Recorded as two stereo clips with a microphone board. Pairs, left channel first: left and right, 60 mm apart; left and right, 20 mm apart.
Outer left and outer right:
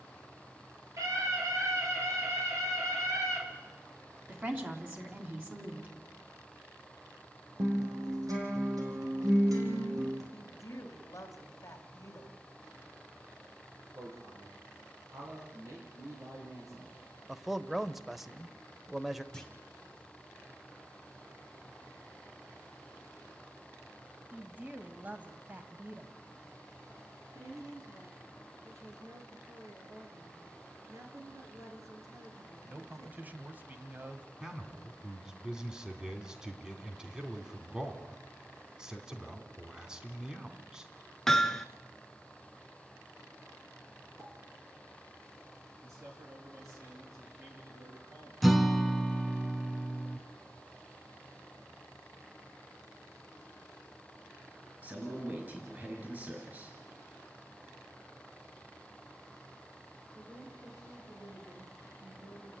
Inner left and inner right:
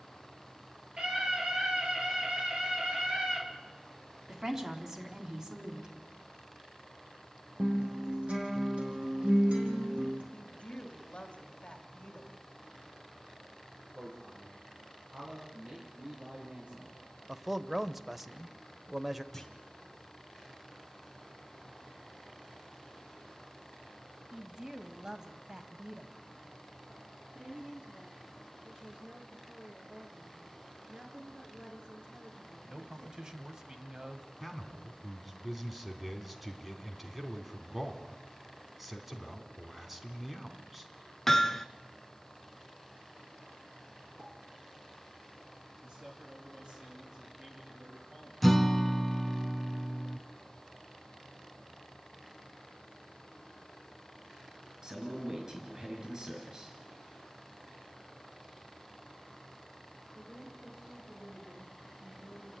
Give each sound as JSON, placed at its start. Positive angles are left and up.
{"t": 1.0, "sound": "a scream", "side_deg": -60, "distance_m": 8.5}
{"t": 4.3, "sound": "a woman speaking", "side_deg": -30, "distance_m": 3.5}
{"t": 7.6, "sound": "a guitar", "side_deg": -80, "distance_m": 4.5}
{"t": 10.3, "sound": "a woman speaking", "side_deg": 60, "distance_m": 2.0}
{"t": 13.9, "sound": "a man speaking", "side_deg": -65, "distance_m": 8.0}
{"t": 17.3, "sound": "a man speaking", "side_deg": -5, "distance_m": 1.0}
{"t": 19.3, "sound": "a clunk", "side_deg": 10, "distance_m": 2.5}
{"t": 24.3, "sound": "a woman speaking", "side_deg": -30, "distance_m": 2.0}
{"t": 27.4, "sound": "a woman speaking", "side_deg": -60, "distance_m": 5.5}
{"t": 32.6, "sound": "a man speaking", "side_deg": -30, "distance_m": 1.5}
{"t": 34.4, "sound": "a man speaking", "side_deg": -10, "distance_m": 2.5}
{"t": 41.3, "sound": "hammering", "side_deg": 5, "distance_m": 1.0}
{"t": 44.2, "sound": "a pop", "side_deg": -60, "distance_m": 5.5}
{"t": 45.8, "sound": "a man speaking", "side_deg": -50, "distance_m": 7.0}
{"t": 48.4, "sound": "a guitar", "side_deg": 0, "distance_m": 1.2}
{"t": 54.8, "sound": "a man speaking", "side_deg": -30, "distance_m": 5.0}
{"t": 60.1, "sound": "a woman speaking", "side_deg": -65, "distance_m": 8.0}